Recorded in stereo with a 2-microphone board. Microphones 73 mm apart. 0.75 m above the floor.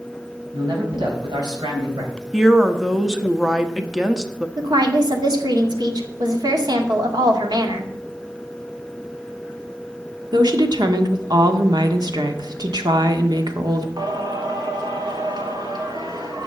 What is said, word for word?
You'll never put up with our scrambly breath. Here are those who ride against the... The quietness of this greeting speech was a fair sample of all of her manner. Though she determined with all her mighty strength to try and make her old...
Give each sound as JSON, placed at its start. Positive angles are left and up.
{"t": 0.5, "sound": "a man speaking", "side_deg": -85, "distance_m": 4.0}
{"t": 2.3, "sound": "a woman speaking", "side_deg": -5, "distance_m": 1.1}
{"t": 4.6, "sound": "a woman speaking", "side_deg": -65, "distance_m": 2.0}
{"t": 10.3, "sound": "a woman speaking", "side_deg": -65, "distance_m": 1.4}
{"t": 14.0, "sound": "singing", "side_deg": -70, "distance_m": 1.5}